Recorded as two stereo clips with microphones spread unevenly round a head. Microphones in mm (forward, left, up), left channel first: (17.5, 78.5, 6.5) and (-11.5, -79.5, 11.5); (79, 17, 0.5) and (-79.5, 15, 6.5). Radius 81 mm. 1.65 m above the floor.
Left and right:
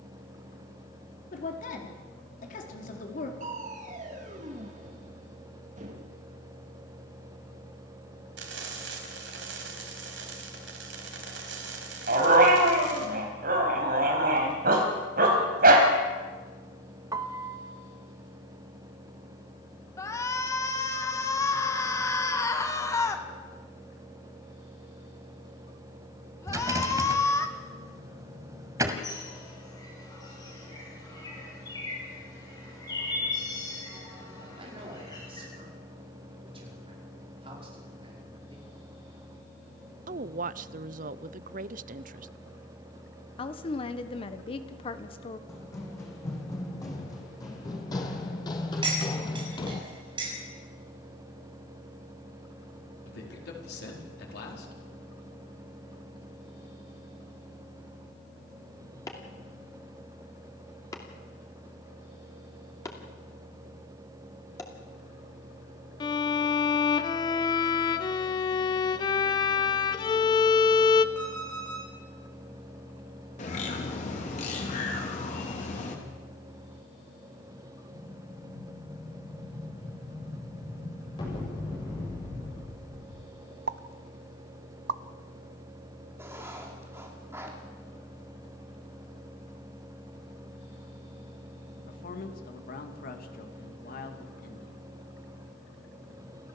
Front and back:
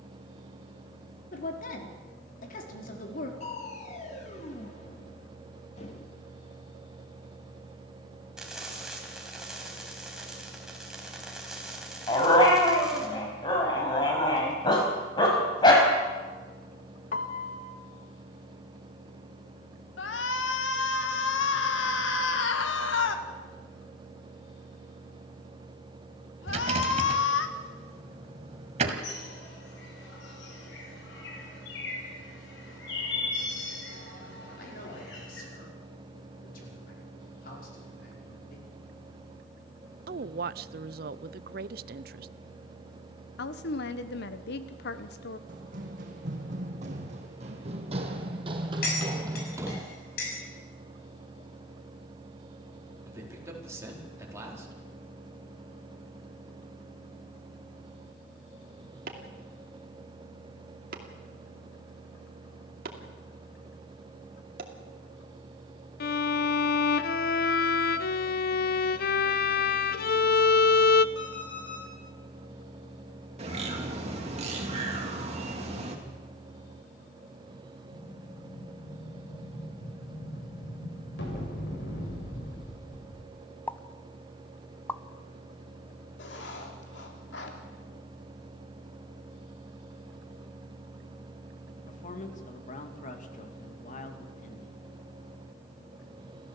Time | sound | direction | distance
1.3 | a woman speaking | 35° left | 4 m
3.4 | crushing | 55° right | 2.5 m
8.4 | frying | 95° right | 3.5 m
12.1 | a dog barking | 65° right | 4.5 m
17.1 | a piano | 35° right | 1.2 m
20.0 | a shout | 5° left | 1.8 m
26.5 | a rattle | 160° right | 1.9 m
29.0 | a bird | 10° left | 5.5 m
34.6 | a man speaking | 40° right | 5 m
40.1 | a woman speaking | 145° right | 0.5 m
43.4 | a woman speaking | 20° left | 1.4 m
45.5 | running footsteps | 150° left | 3.5 m
48.8 | cutlery clinking | 40° right | 6 m
53.1 | a man speaking | 105° left | 4.5 m
59.1 | chopping | 150° left | 2.5 m
66.0 | a violin | 15° left | 0.8 m
71.2 | an alarm clock | straight ahead | 8.5 m
73.4 | a bird | 130° left | 3 m
77.9 | an explosion | 15° left | 7 m
83.7 | a pop | 80° right | 0.6 m
86.2 | writing | 25° right | 3 m
91.8 | a man speaking | 45° left | 2.5 m